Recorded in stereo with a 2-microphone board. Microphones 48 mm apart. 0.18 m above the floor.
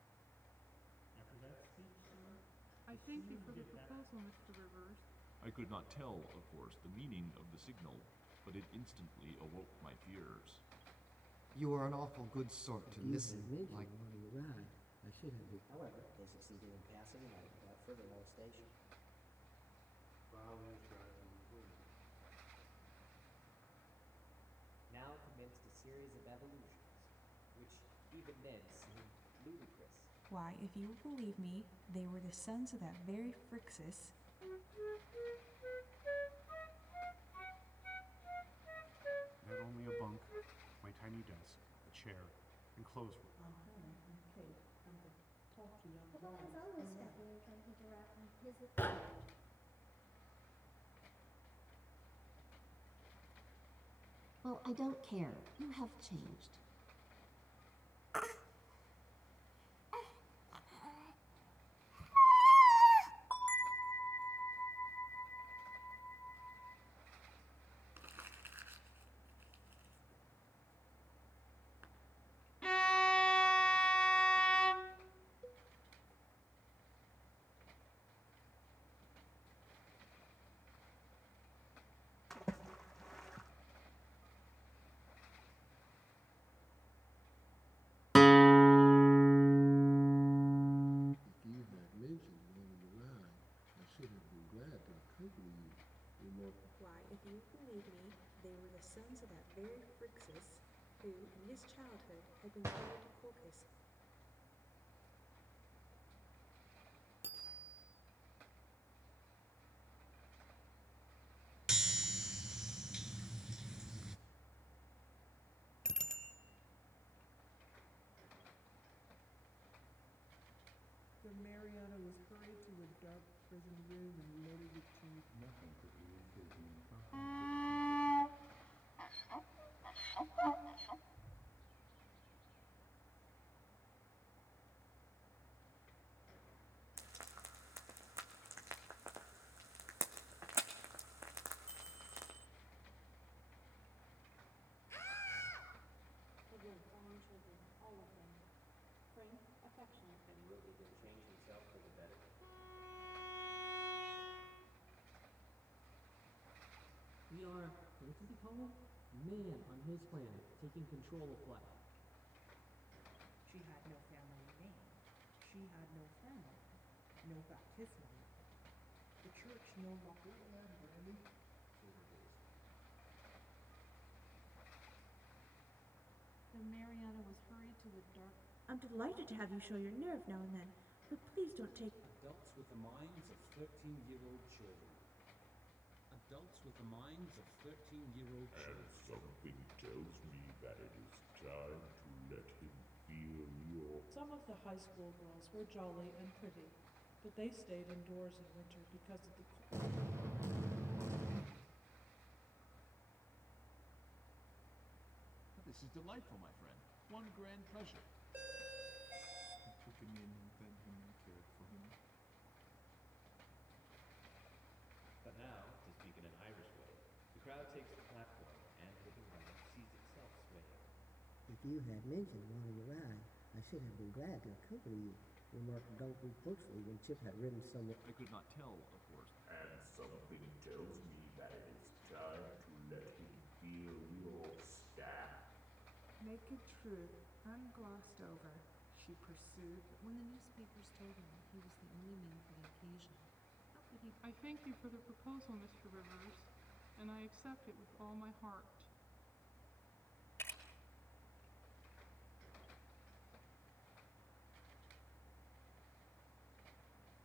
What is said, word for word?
After that speech, sir? I thank you for the proposal, Mister Rivers. I could not tell, of course, the meaning of the signal, but it instantly awoke my fears. You are an awful good sort to you listen, like... Ride. I should have been. However, they succeeded in passing light without further molestation. Now commenced a series of evolutions, which even then seemed ludicrous. Why, if you will believe me, they were the sons of that very Phrixus. Not only a bunk, my tiny desk, a chair, and clothes room. Oh, hello, I'm Kate. I'm the talky young boy. Papa has always stepped in and come to direct and visit. Well, I don't care. You have changed. Why, if you believe me, they were the sons of that very Phrixus, who, in his childhood, had been sold to Colchis. So Mariana was hurried to a dark prison room and loaded with chains. Nothing could be busy and Again, foreign children, all of them. Frank, affectionate, and will even change himself for the better. We are, what does he call him? Man on his planet, taking control of life. She had no family name. She had no family. No baptismal. The church no longer had Brandy. So Mariana was hurried to a dark... I'm delighted to have you show your nerve now and then, but please don't take... Adults with the minds of thirteen-year-old children. Adults with the minds of thirteen-year-old children. And something tells me that it is time to let him feel your... Some of the high school girls were jolly and pretty, but they stayed indoors in winter because of the cold. This is delightful, my friend. One grand pleasure. I took him in and fed him and cared for him. But now, to speak in an Irish way, the crowd takes the platform and with a ride sees itself swaying. If you had mentioned wanting a ride, I should have been glad to accompany you, remarked Dunkley closely when Chip had ridden somewhere. I could not tell, of course. And something tells me that it is time to let him feel your staff. Naked truth, unglossed over, she pursued. But when the newspapers told him that he was the only man for the occasion, how could he... I thank you for the proposal, Mister Rivers, and I accept it with all my heart.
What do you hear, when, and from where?
1.1 s a man speaking: 40° left (ahead or behind), 4.5 m
2.9 s a woman speaking: 50° right (ahead or behind), 1.6 m
5.4 s a man speaking: 15° right (ahead or behind), 1.3 m
11.6 s a man speaking: 20° right (ahead or behind), 1.2 m
12.9 s a man speaking: 40° left (ahead or behind), 2.5 m
15.7 s a man speaking: 60° right (ahead or behind), 5.5 m
20.2 s a man speaking: 5° right (ahead or behind), 9.5 m
24.9 s a man speaking: 70° right (ahead or behind), 4 m
30.3 s a woman speaking: 5° right (ahead or behind), 1.0 m
34.4 s a flute: 30° left (ahead or behind), 0.6 m
39.4 s a man speaking: 10° right (ahead or behind), 1.3 m
43.4 s a woman speaking: 10° left (ahead or behind), 9.5 m
46.1 s a woman speaking: 5° left (ahead or behind), 3.5 m
48.8 s knocking: 45° left (ahead or behind), 2 m
54.4 s a woman speaking: 15° right (ahead or behind), 1.2 m
58.1 s a baby crying: 5° right (ahead or behind), 0.6 m
63.3 s a bell: 45° left (ahead or behind), 1.8 m
68.0 s crumpling: 50° right (ahead or behind), 2 m
72.6 s a violin: 20° left (ahead or behind), 0.9 m
75.4 s a cowbell: 10° left (ahead or behind), 1.4 m
82.3 s a splash: 5° left (ahead or behind), 2 m
88.2 s a guitar: centre (ahead or behind), 0.5 m
91.2 s a man speaking: 5° right (ahead or behind), 2.5 m
96.8 s a woman speaking: centre (ahead or behind), 3 m
102.6 s a gunshot: 90° right, 5 m
107.2 s a bicycle bell: 50° right (ahead or behind), 3.5 m
111.7 s a chime: 15° right (ahead or behind), 1.5 m
115.8 s a bicycle bell: 10° left (ahead or behind), 3 m
121.2 s a woman speaking: 55° left (ahead or behind), 3 m
125.3 s a man speaking: 75° right (ahead or behind), 6 m
127.1 s a shout: 25° left (ahead or behind), 1.1 m
131.2 s a bird: centre (ahead or behind), 5.5 m
137.0 s frying: 70° right (ahead or behind), 2 m
141.7 s a chime: 15° right (ahead or behind), 1.1 m
144.9 s a scream: 70° left (ahead or behind), 3.5 m
146.5 s a woman speaking: 50° right (ahead or behind), 5 m
150.3 s a man speaking: 75° right (ahead or behind), 7 m
152.4 s a violin: 65° right (ahead or behind), 6 m
157.3 s a man speaking: 55° right (ahead or behind), 2.5 m
163.5 s a woman speaking: 45° right (ahead or behind), 3 m
170.2 s a man speaking: 75° right (ahead or behind), 8 m
176.5 s a woman speaking: 25° left (ahead or behind), 1.5 m
178.7 s a woman speaking: 45° right (ahead or behind), 2 m
182.0 s a man speaking: 65° right (ahead or behind), 4.5 m
186.1 s a man speaking: 20° right (ahead or behind), 2.5 m
188.5 s a man speaking: 45° right (ahead or behind), 3.5 m
194.1 s a woman speaking: 5° left (ahead or behind), 4.5 m
199.7 s an explosion: 75° right (ahead or behind), 3.5 m
205.6 s a man speaking: 20° left (ahead or behind), 1.0 m
208.3 s a doorbell: 40° right (ahead or behind), 5 m
209.7 s a man speaking: 15° left (ahead or behind), 1.8 m
215.2 s a man speaking: 10° right (ahead or behind), 4 m
221.5 s a man speaking: 60° left (ahead or behind), 2 m
228.0 s a man speaking: 35° left (ahead or behind), 1.2 m
229.5 s a man speaking: 75° right (ahead or behind), 9.5 m
236.2 s a woman speaking: 35° right (ahead or behind), 2 m
239.9 s a woman speaking: 5° right (ahead or behind), 2.5 m
244.2 s a woman speaking: 25° right (ahead or behind), 1.4 m
250.4 s a camera shutter: 55° left (ahead or behind), 4 m